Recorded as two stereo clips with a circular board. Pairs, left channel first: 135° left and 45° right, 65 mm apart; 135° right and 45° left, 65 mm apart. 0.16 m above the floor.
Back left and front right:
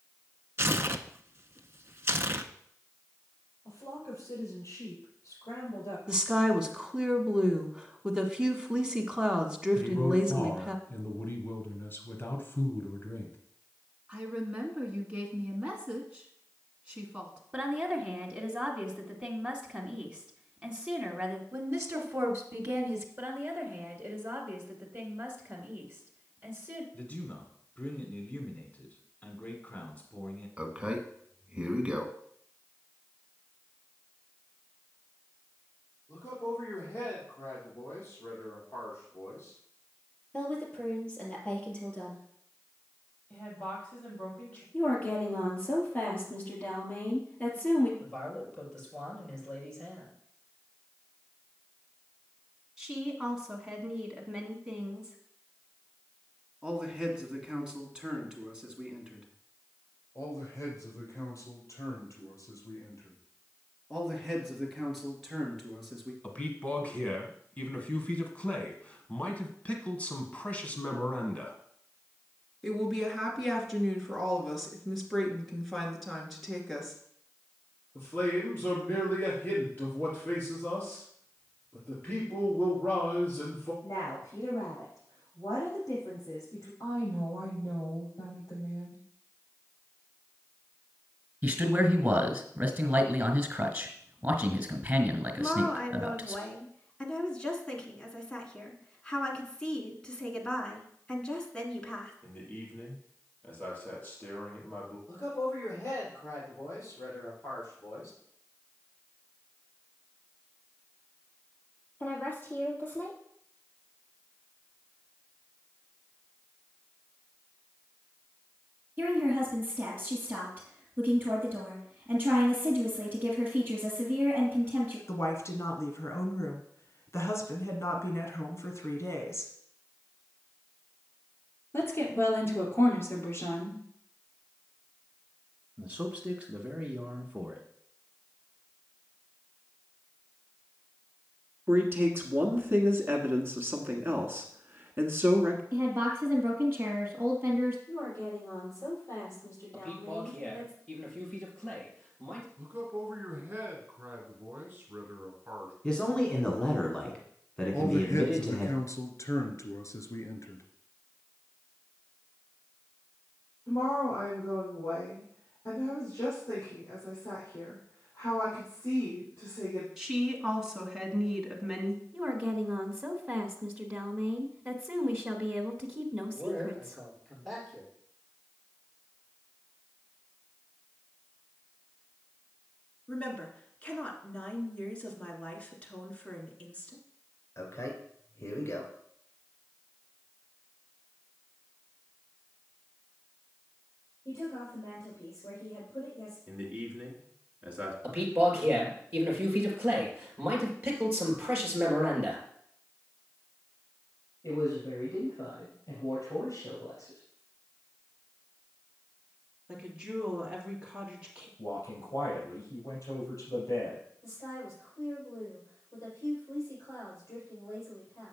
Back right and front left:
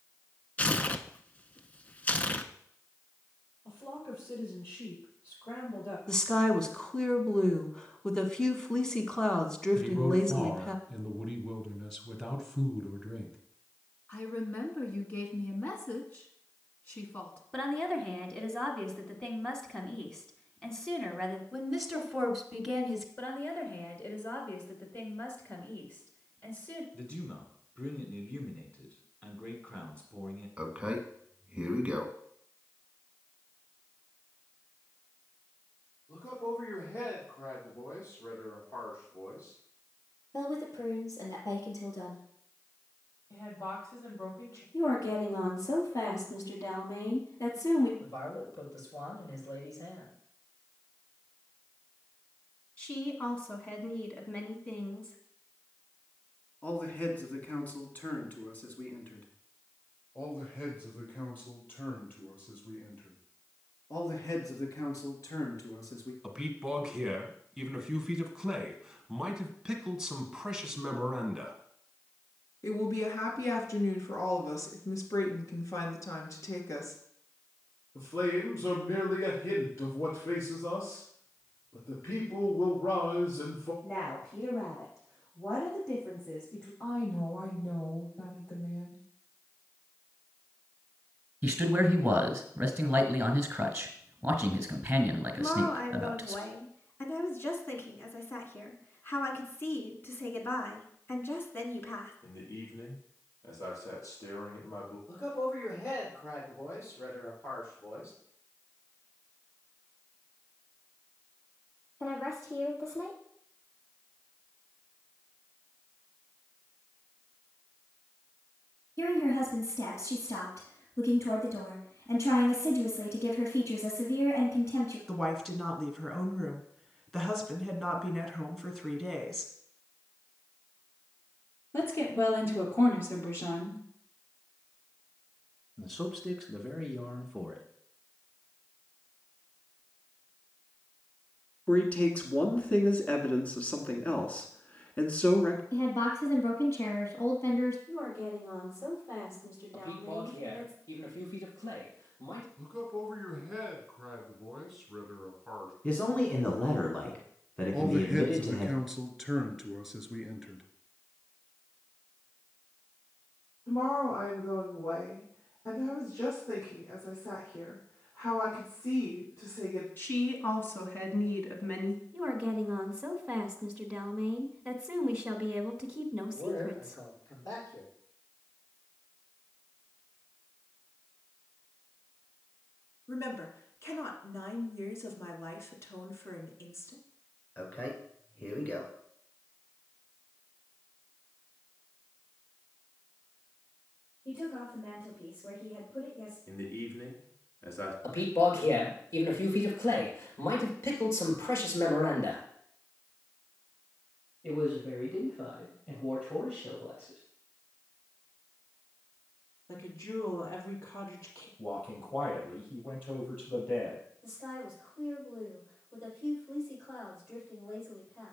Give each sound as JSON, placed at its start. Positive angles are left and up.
{"t": 0.6, "sound": "tearing paper", "azimuth_deg": -75, "distance_m": 0.6}
{"t": 3.6, "sound": "a woman speaking", "azimuth_deg": 170, "distance_m": 4.5}
{"t": 6.1, "sound": "a woman speaking", "azimuth_deg": -85, "distance_m": 1.2}
{"t": 9.8, "sound": "a man speaking", "azimuth_deg": 145, "distance_m": 1.8}
{"t": 14.1, "sound": "a woman speaking", "azimuth_deg": -100, "distance_m": 1.5}
{"t": 17.5, "sound": "a woman speaking", "azimuth_deg": -75, "distance_m": 1.5}
{"t": 21.5, "sound": "a woman speaking", "azimuth_deg": -45, "distance_m": 1.5}
{"t": 23.2, "sound": "a woman speaking", "azimuth_deg": -90, "distance_m": 2.0}
{"t": 26.9, "sound": "a man speaking", "azimuth_deg": 180, "distance_m": 1.5}
{"t": 30.6, "sound": "a man speaking", "azimuth_deg": 0, "distance_m": 1.2}
{"t": 36.1, "sound": "a man speaking", "azimuth_deg": -175, "distance_m": 4.5}
{"t": 40.3, "sound": "a woman speaking", "azimuth_deg": -150, "distance_m": 3.5}
{"t": 43.3, "sound": "a woman speaking", "azimuth_deg": -160, "distance_m": 5.0}
{"t": 44.7, "sound": "a woman speaking", "azimuth_deg": -160, "distance_m": 3.0}
{"t": 48.0, "sound": "a man speaking", "azimuth_deg": -145, "distance_m": 4.0}
{"t": 52.8, "sound": "a woman speaking", "azimuth_deg": -105, "distance_m": 1.5}
{"t": 56.6, "sound": "a man speaking", "azimuth_deg": -110, "distance_m": 1.8}
{"t": 60.1, "sound": "a man speaking", "azimuth_deg": 170, "distance_m": 3.5}
{"t": 63.9, "sound": "a man speaking", "azimuth_deg": -135, "distance_m": 2.5}
{"t": 66.2, "sound": "a man speaking", "azimuth_deg": 115, "distance_m": 1.5}
{"t": 72.6, "sound": "a woman speaking", "azimuth_deg": -135, "distance_m": 2.0}
{"t": 78.0, "sound": "a man speaking", "azimuth_deg": -165, "distance_m": 3.5}
{"t": 83.8, "sound": "a woman speaking", "azimuth_deg": 165, "distance_m": 5.5}
{"t": 86.8, "sound": "a woman speaking", "azimuth_deg": 165, "distance_m": 5.5}
{"t": 91.4, "sound": "a man speaking", "azimuth_deg": -15, "distance_m": 1.6}
{"t": 95.4, "sound": "a woman speaking", "azimuth_deg": -155, "distance_m": 1.7}
{"t": 102.2, "sound": "a man speaking", "azimuth_deg": -160, "distance_m": 4.0}
{"t": 105.1, "sound": "a man speaking", "azimuth_deg": 180, "distance_m": 5.0}
{"t": 112.0, "sound": "a woman speaking", "azimuth_deg": -165, "distance_m": 4.5}
{"t": 119.0, "sound": "a woman speaking", "azimuth_deg": -100, "distance_m": 3.5}
{"t": 125.1, "sound": "a woman speaking", "azimuth_deg": 145, "distance_m": 2.0}
{"t": 131.7, "sound": "a woman speaking", "azimuth_deg": 180, "distance_m": 2.5}
{"t": 135.8, "sound": "a man speaking", "azimuth_deg": -55, "distance_m": 1.0}
{"t": 141.7, "sound": "a man speaking", "azimuth_deg": -80, "distance_m": 1.4}
{"t": 145.7, "sound": "a woman speaking", "azimuth_deg": -100, "distance_m": 3.5}
{"t": 147.9, "sound": "a woman speaking", "azimuth_deg": 180, "distance_m": 5.0}
{"t": 149.7, "sound": "a man speaking", "azimuth_deg": -145, "distance_m": 3.0}
{"t": 152.6, "sound": "a man speaking", "azimuth_deg": -45, "distance_m": 2.0}
{"t": 155.8, "sound": "a man speaking", "azimuth_deg": -165, "distance_m": 1.4}
{"t": 157.7, "sound": "a man speaking", "azimuth_deg": 135, "distance_m": 1.9}
{"t": 163.7, "sound": "a woman speaking", "azimuth_deg": 175, "distance_m": 4.0}
{"t": 170.0, "sound": "a woman speaking", "azimuth_deg": -120, "distance_m": 1.9}
{"t": 172.1, "sound": "a woman speaking", "azimuth_deg": -15, "distance_m": 1.1}
{"t": 176.3, "sound": "a man speaking", "azimuth_deg": -140, "distance_m": 3.5}
{"t": 183.1, "sound": "a woman speaking", "azimuth_deg": -160, "distance_m": 1.9}
{"t": 187.6, "sound": "a man speaking", "azimuth_deg": 165, "distance_m": 2.5}
{"t": 194.2, "sound": "a woman speaking", "azimuth_deg": 170, "distance_m": 3.5}
{"t": 196.5, "sound": "a man speaking", "azimuth_deg": -110, "distance_m": 2.5}
{"t": 198.0, "sound": "a man speaking", "azimuth_deg": -105, "distance_m": 3.0}
{"t": 204.4, "sound": "a man speaking", "azimuth_deg": 165, "distance_m": 3.5}
{"t": 209.7, "sound": "a woman speaking", "azimuth_deg": -115, "distance_m": 3.0}
{"t": 211.6, "sound": "a man speaking", "azimuth_deg": 165, "distance_m": 4.5}
{"t": 214.2, "sound": "a woman speaking", "azimuth_deg": 175, "distance_m": 5.5}